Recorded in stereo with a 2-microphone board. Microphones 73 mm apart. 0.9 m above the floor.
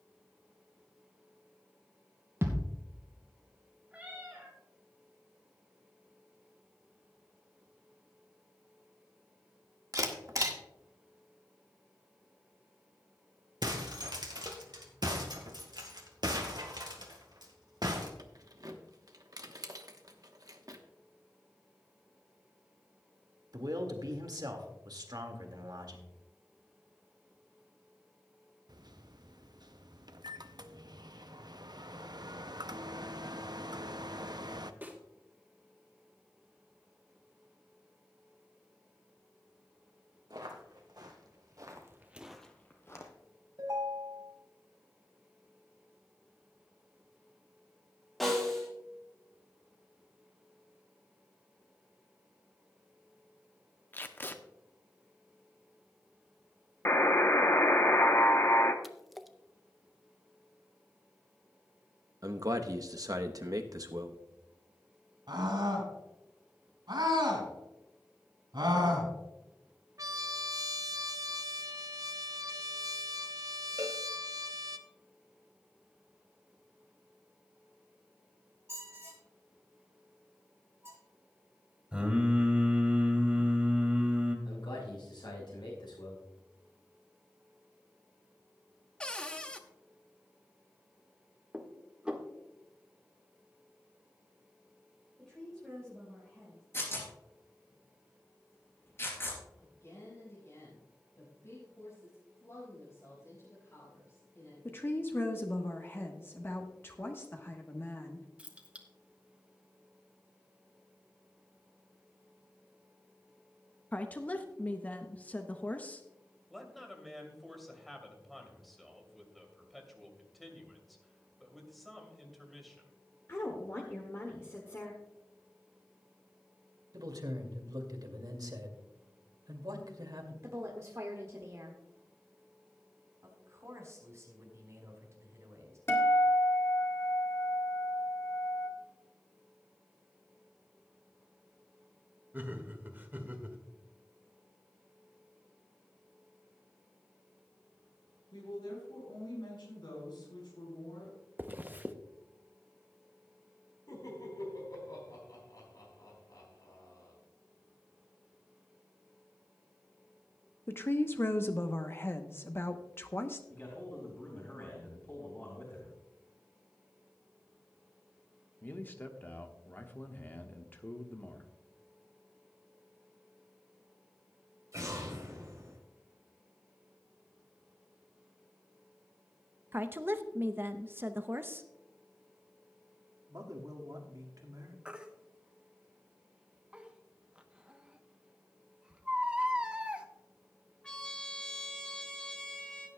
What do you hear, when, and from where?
2.4 s a thud: 35° right (ahead or behind), 2 m
3.9 s a cat meowing: 20° right (ahead or behind), 3 m
9.9 s a camera shutter: 50° right (ahead or behind), 1.5 m
13.6 s breaking glass: 70° right (ahead or behind), 2 m
18.2 s keys jangling: 55° right (ahead or behind), 1.1 m
23.5 s a man speaking: 65° right (ahead or behind), 1.8 m
28.7 s a microwave: 70° right (ahead or behind), 0.6 m
34.8 s a snare drum: 25° right (ahead or behind), 1.9 m
40.3 s footsteps: 75° right (ahead or behind), 3 m; by 43.1 s 45° left (ahead or behind), 1.6 m
43.6 s a ringtone: 65° right (ahead or behind), 4.5 m
48.2 s a snare drum: centre (ahead or behind), 4.5 m
53.9 s tape being pulled: 30° left (ahead or behind), 0.7 m
56.9 s a buzzer: 35° left (ahead or behind), 0.9 m
58.8 s a splash: centre (ahead or behind), 0.6 m
62.2 s a man speaking: 55° right (ahead or behind), 0.9 m
65.3 s a scream: 85° right, 4.5 m
70.0 s a trumpet: 50° right (ahead or behind), 0.7 m
73.8 s a cowbell: 60° right (ahead or behind), 1.3 m
78.7 s a squeak: 35° right (ahead or behind), 2.5 m
81.9 s singing: 15° right (ahead or behind), 2.5 m
84.5 s a man speaking: 80° left, 6.5 m
89.0 s a cupboard door: 15° left (ahead or behind), 0.9 m
91.5 s dishes clattering: 10° right (ahead or behind), 1.6 m
95.2 s a woman speaking: 5° left (ahead or behind), 4.5 m
96.7 s tearing paper: 35° left (ahead or behind), 3.5 m
99.6 s a woman speaking: 40° left (ahead or behind), 5.5 m
104.7 s a woman speaking: 35° left (ahead or behind), 1.2 m
108.4 s keys jangling: 15° right (ahead or behind), 1.3 m
113.9 s a woman speaking: 20° left (ahead or behind), 0.8 m
116.5 s a man speaking: centre (ahead or behind), 2.5 m
123.3 s a woman speaking: 40° left (ahead or behind), 1.5 m
126.9 s a man speaking: 65° right (ahead or behind), 2 m
130.4 s a woman speaking: 45° right (ahead or behind), 1.4 m
133.2 s a man speaking: 40° right (ahead or behind), 4 m
135.9 s a guitar: 35° left (ahead or behind), 2.0 m
142.3 s laughter: 25° right (ahead or behind), 1.5 m
148.3 s a woman speaking: 80° left, 5.5 m
151.4 s a zipper: 25° right (ahead or behind), 0.7 m
153.9 s laughter: 55° left (ahead or behind), 4 m
160.7 s a woman speaking: 30° left (ahead or behind), 0.9 m
163.5 s a man speaking: 30° left (ahead or behind), 3.5 m
168.6 s a man speaking: 25° left (ahead or behind), 1.0 m
174.7 s an explosion: 45° right (ahead or behind), 3.5 m
179.7 s a woman speaking: 30° right (ahead or behind), 0.7 m
183.3 s a man speaking: 55° right (ahead or behind), 1.9 m
184.8 s a baby crying: 15° right (ahead or behind), 0.9 m
190.8 s a trumpet: 10° left (ahead or behind), 1.7 m